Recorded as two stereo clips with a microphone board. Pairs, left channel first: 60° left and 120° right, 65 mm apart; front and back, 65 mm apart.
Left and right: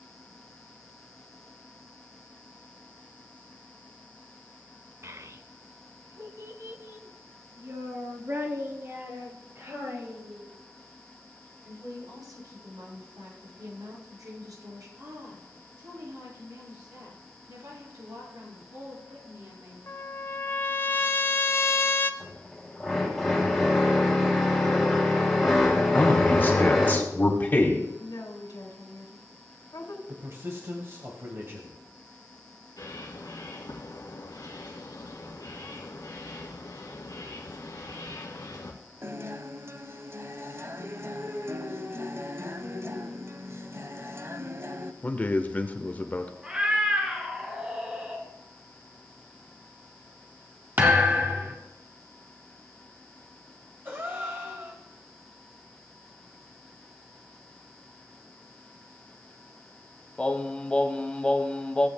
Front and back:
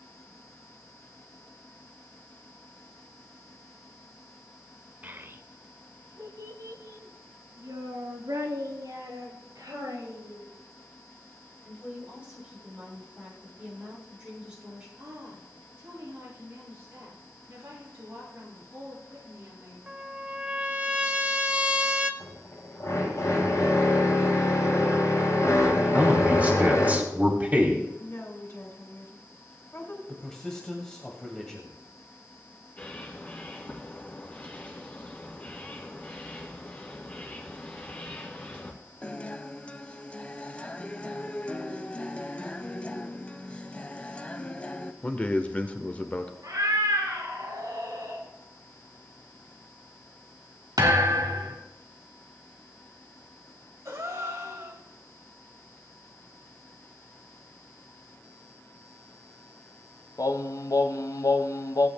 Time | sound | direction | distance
5.0 | a child speaking | 130° right | 0.7 m
11.7 | a woman speaking | 105° right | 7 m
15.0 | a woman speaking | 125° right | 7.5 m
19.9 | a trumpet | 110° left | 0.7 m
22.2 | a drill | 30° right | 6 m
25.9 | a man speaking | 115° left | 1.8 m
28.0 | a woman speaking | 45° left | 3 m
30.1 | a man speaking | 75° right | 1.8 m
32.8 | a bird | 65° left | 2.5 m
39.0 | a guitar | 70° right | 0.6 m
45.0 | a man speaking | 35° left | 1.0 m
46.4 | a cat meowing | 170° left | 2.5 m
50.8 | a thud | 175° right | 3 m
53.9 | a gasp | 165° right | 2 m
60.2 | singing | 15° right | 0.8 m